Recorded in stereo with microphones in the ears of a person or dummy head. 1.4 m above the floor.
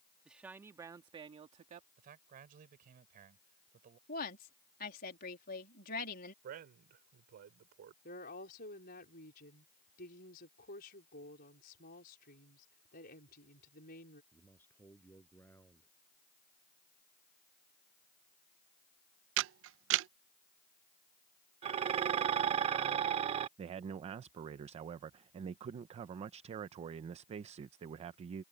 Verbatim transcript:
The shiny brown spaniel took up. The fact gradually became apparent that the... Once, I said briefly, dreading the... Friend, replied the port. There are also in that region diggings of coarser gold on small streams that empty into the main river. You must hold your ground. They had no aspirators, however, and they couldn't cover much territory in the spacesuits they would have to use.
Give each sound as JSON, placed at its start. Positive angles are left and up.
{"t": 0.2, "sound": "a man speaking", "side_deg": -5}
{"t": 2.0, "sound": "a man speaking", "side_deg": -50}
{"t": 4.1, "sound": "a woman speaking", "side_deg": 50}
{"t": 6.4, "sound": "a man speaking", "side_deg": -55}
{"t": 8.1, "sound": "a woman speaking", "side_deg": 55}
{"t": 14.3, "sound": "a man speaking", "side_deg": 10}
{"t": 19.4, "sound": "a camera shutter", "side_deg": -80}
{"t": 21.6, "sound": "dishes clattering", "side_deg": -40}
{"t": 23.6, "sound": "a man speaking", "side_deg": -35}